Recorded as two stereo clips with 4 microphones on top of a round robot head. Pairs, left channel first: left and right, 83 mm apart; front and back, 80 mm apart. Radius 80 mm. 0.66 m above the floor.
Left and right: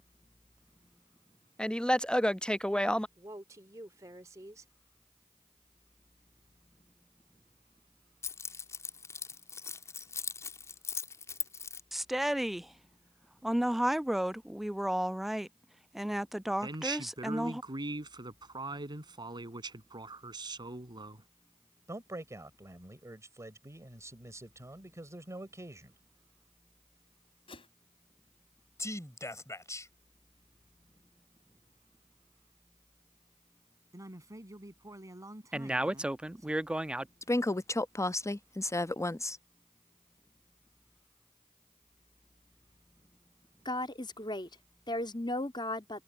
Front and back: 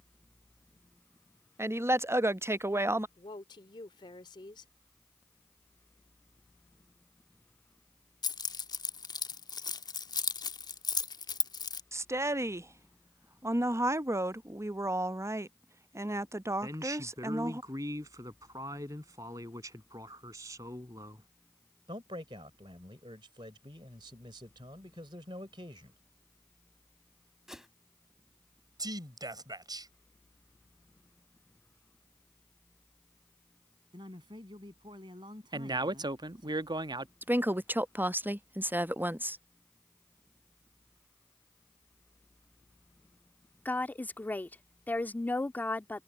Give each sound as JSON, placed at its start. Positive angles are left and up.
{"t": 1.6, "sound": "a man speaking", "azimuth_deg": 160}
{"t": 3.2, "sound": "a woman speaking", "azimuth_deg": -35}
{"t": 8.2, "sound": "keys jangling", "azimuth_deg": 30}
{"t": 11.9, "sound": "a woman speaking", "azimuth_deg": -175}
{"t": 16.6, "sound": "a man speaking", "azimuth_deg": -120}
{"t": 21.9, "sound": "a man speaking", "azimuth_deg": -145}
{"t": 27.5, "sound": "a whoosh", "azimuth_deg": 95}
{"t": 28.8, "sound": "a man speaking", "azimuth_deg": 145}
{"t": 33.9, "sound": "a man speaking", "azimuth_deg": -140}
{"t": 35.5, "sound": "a man speaking", "azimuth_deg": -165}
{"t": 37.2, "sound": "a woman speaking", "azimuth_deg": 125}
{"t": 43.6, "sound": "a woman speaking", "azimuth_deg": 65}